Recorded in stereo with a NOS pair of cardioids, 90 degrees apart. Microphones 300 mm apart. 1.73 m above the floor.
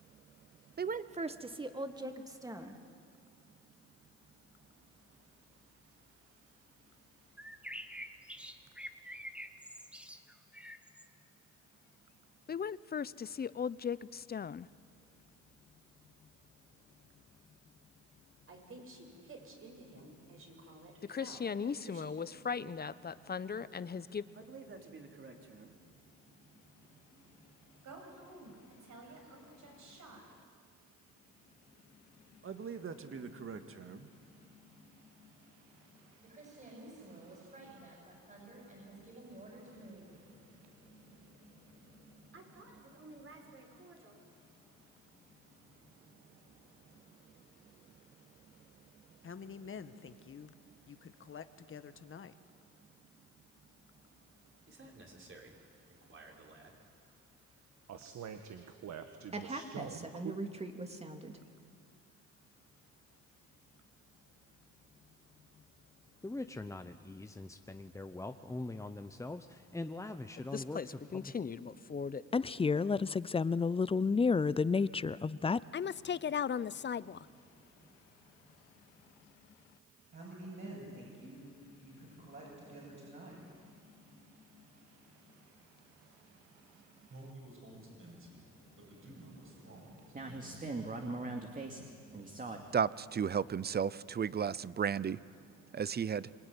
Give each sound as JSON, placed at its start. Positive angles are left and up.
{"t": 0.8, "sound": "a woman speaking", "azimuth_deg": -35, "distance_m": 1.0}
{"t": 7.4, "sound": "a bird", "azimuth_deg": -5, "distance_m": 1.7}
{"t": 12.5, "sound": "a woman speaking", "azimuth_deg": 35, "distance_m": 0.7}
{"t": 18.5, "sound": "a woman speaking", "azimuth_deg": -45, "distance_m": 7.5}
{"t": 21.0, "sound": "a woman speaking", "azimuth_deg": 30, "distance_m": 1.0}
{"t": 24.3, "sound": "a man speaking", "azimuth_deg": -40, "distance_m": 4.5}
{"t": 27.8, "sound": "a woman speaking", "azimuth_deg": -65, "distance_m": 7.5}
{"t": 32.4, "sound": "a man speaking", "azimuth_deg": -45, "distance_m": 2.0}
{"t": 36.2, "sound": "a woman speaking", "azimuth_deg": -30, "distance_m": 8.0}
{"t": 42.3, "sound": "a woman speaking", "azimuth_deg": -45, "distance_m": 6.5}
{"t": 49.2, "sound": "a woman speaking", "azimuth_deg": 45, "distance_m": 1.5}
{"t": 54.7, "sound": "a man speaking", "azimuth_deg": -40, "distance_m": 6.0}
{"t": 57.9, "sound": "a man speaking", "azimuth_deg": -65, "distance_m": 1.6}
{"t": 59.3, "sound": "a woman speaking", "azimuth_deg": -20, "distance_m": 3.0}
{"t": 66.2, "sound": "a man speaking", "azimuth_deg": 10, "distance_m": 0.9}
{"t": 70.4, "sound": "a man speaking", "azimuth_deg": 30, "distance_m": 0.9}
{"t": 72.3, "sound": "a woman speaking", "azimuth_deg": 20, "distance_m": 0.5}
{"t": 75.7, "sound": "a woman speaking", "azimuth_deg": 35, "distance_m": 0.7}
{"t": 80.1, "sound": "a woman speaking", "azimuth_deg": -40, "distance_m": 8.5}
{"t": 87.1, "sound": "a man speaking", "azimuth_deg": -45, "distance_m": 9.0}
{"t": 90.1, "sound": "a man speaking", "azimuth_deg": -25, "distance_m": 2.5}
{"t": 92.7, "sound": "a man speaking", "azimuth_deg": -30, "distance_m": 0.7}